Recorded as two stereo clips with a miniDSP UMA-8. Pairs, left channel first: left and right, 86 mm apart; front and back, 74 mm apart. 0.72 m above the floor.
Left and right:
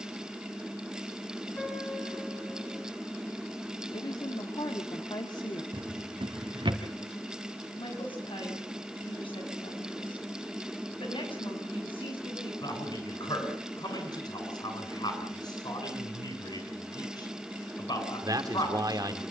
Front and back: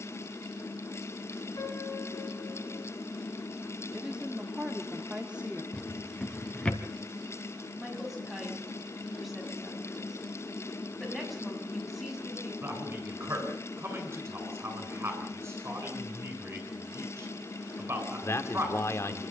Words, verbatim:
It is in the heart of the High Seal. Michael's tired, said the alchemist. But next month he sees me again. That will be Kirk coming to tell us how unhappy his son and inebriated reached about that. That is why I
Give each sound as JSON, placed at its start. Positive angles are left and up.
{"t": 1.6, "sound": "a piano", "azimuth_deg": 25, "distance_m": 7.0}
{"t": 3.9, "sound": "a woman speaking", "azimuth_deg": 105, "distance_m": 1.6}
{"t": 5.7, "sound": "a drawer", "azimuth_deg": -80, "distance_m": 2.0}
{"t": 7.8, "sound": "a woman speaking", "azimuth_deg": 90, "distance_m": 6.5}
{"t": 12.6, "sound": "a man speaking", "azimuth_deg": 120, "distance_m": 7.5}
{"t": 18.2, "sound": "a man speaking", "azimuth_deg": -50, "distance_m": 1.9}